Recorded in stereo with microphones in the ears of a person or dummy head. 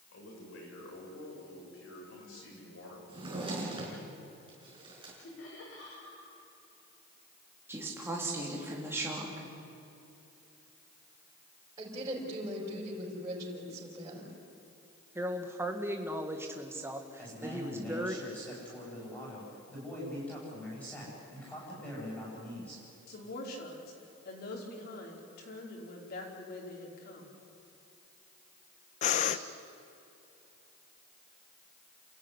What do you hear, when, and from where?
0.1 s a man speaking: 85° left, 7.5 m; by 3.0 s 90° left, 9 m
3.1 s a drawer: 30° right (ahead or behind), 5.5 m
5.2 s laughter: 65° left (ahead or behind), 6.5 m
7.7 s a woman speaking: 15° right (ahead or behind), 3.5 m
11.8 s a woman speaking: 20° right (ahead or behind), 5.5 m
15.2 s a woman speaking: 15° right (ahead or behind), 1.8 m
17.2 s a man speaking: 5° left (ahead or behind), 9.5 m
23.1 s a woman speaking: 60° left (ahead or behind), 5 m
29.0 s breathing: 40° left (ahead or behind), 0.8 m